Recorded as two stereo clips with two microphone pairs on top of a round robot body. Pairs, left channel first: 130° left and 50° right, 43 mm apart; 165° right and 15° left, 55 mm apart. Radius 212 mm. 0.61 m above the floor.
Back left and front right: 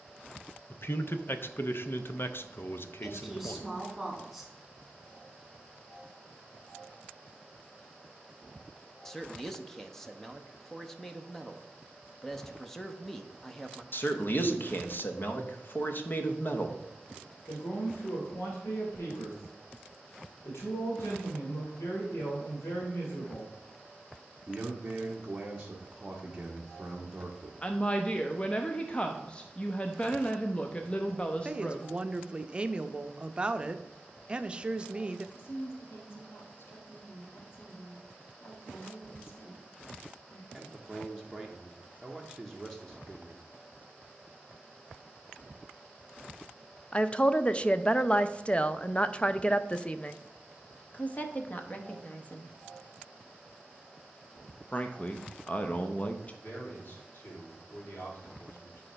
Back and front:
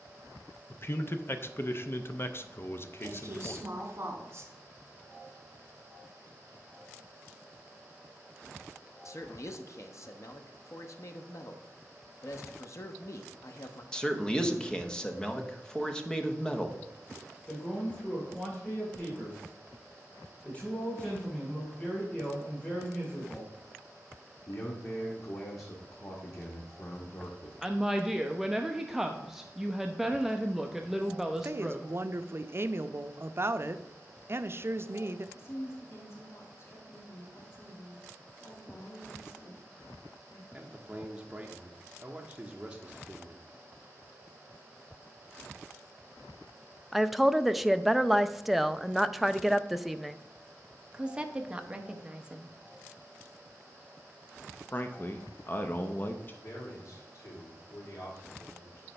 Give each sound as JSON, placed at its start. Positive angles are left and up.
{"t": 0.7, "sound": "a man speaking", "azimuth_deg": 145, "distance_m": 0.9}
{"t": 3.0, "sound": "a woman speaking", "azimuth_deg": 40, "distance_m": 2.5}
{"t": 9.1, "sound": "a man speaking", "azimuth_deg": -145, "distance_m": 1.0}
{"t": 13.9, "sound": "a man speaking", "azimuth_deg": 110, "distance_m": 1.3}
{"t": 17.5, "sound": "a man speaking", "azimuth_deg": 125, "distance_m": 2.5}
{"t": 24.5, "sound": "a man speaking", "azimuth_deg": -125, "distance_m": 1.3}
{"t": 27.6, "sound": "a woman speaking", "azimuth_deg": 75, "distance_m": 0.9}
{"t": 31.4, "sound": "a woman speaking", "azimuth_deg": 10, "distance_m": 0.7}
{"t": 35.4, "sound": "a woman speaking", "azimuth_deg": 155, "distance_m": 2.0}
{"t": 40.5, "sound": "a man speaking", "azimuth_deg": 45, "distance_m": 1.3}
{"t": 46.9, "sound": "a woman speaking", "azimuth_deg": 80, "distance_m": 0.6}
{"t": 50.9, "sound": "a woman speaking", "azimuth_deg": 80, "distance_m": 1.1}
{"t": 54.7, "sound": "a man speaking", "azimuth_deg": 155, "distance_m": 0.9}
{"t": 56.4, "sound": "a man speaking", "azimuth_deg": 165, "distance_m": 3.0}